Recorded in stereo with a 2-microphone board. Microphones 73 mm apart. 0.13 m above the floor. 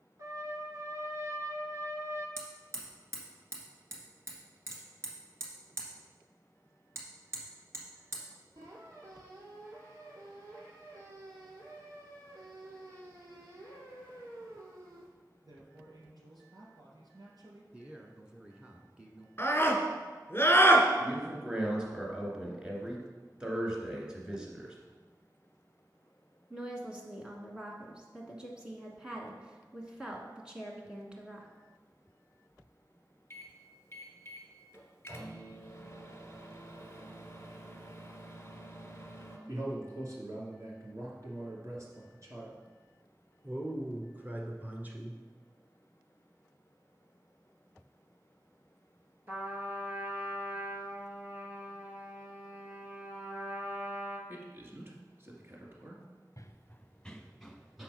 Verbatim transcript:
Beautiful grounds are open every Thursday to visitors. Noiselessly on the rockers that the gypsy had padded with felt, the chair began to rock. He held it closely around the neck and rocked him on her breast like a child. "Whoa," cried the pine tree. "It isn't," said the caterpillar.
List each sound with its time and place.
0.2 s a trumpet: 50° right (ahead or behind), 1.2 m
2.4 s hammering: 40° right (ahead or behind), 1.7 m
8.6 s a squeak: 45° right (ahead or behind), 2.5 m
15.4 s a man speaking: 60° right (ahead or behind), 2.5 m
17.7 s a man speaking: 15° right (ahead or behind), 1.1 m
19.4 s a scream: 30° left (ahead or behind), 1.8 m
21.0 s a man speaking: 10° right (ahead or behind), 2.0 m
26.5 s a woman speaking: 10° right (ahead or behind), 1.3 m
33.3 s a microwave: 35° left (ahead or behind), 1.5 m
39.5 s a man speaking: 45° right (ahead or behind), 2 m
43.4 s a man speaking: 25° right (ahead or behind), 1.5 m
49.3 s a trumpet: 25° right (ahead or behind), 1.3 m
54.3 s a man speaking: 30° right (ahead or behind), 1.9 m
56.4 s running footsteps: 45° left (ahead or behind), 0.6 m; by 57.9 s 10° right (ahead or behind), 1.7 m